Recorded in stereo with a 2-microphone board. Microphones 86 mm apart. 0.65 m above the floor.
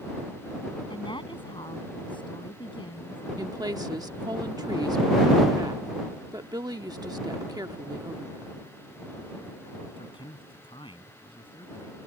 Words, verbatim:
And that is how the story begins. In places, fallen trees blocked the path, but Billy used to step carefully over them.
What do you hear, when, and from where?
0.9 s a woman speaking: 75° left (ahead or behind)
3.4 s a woman speaking: 50° right (ahead or behind)
10.0 s a man speaking: 75° left (ahead or behind)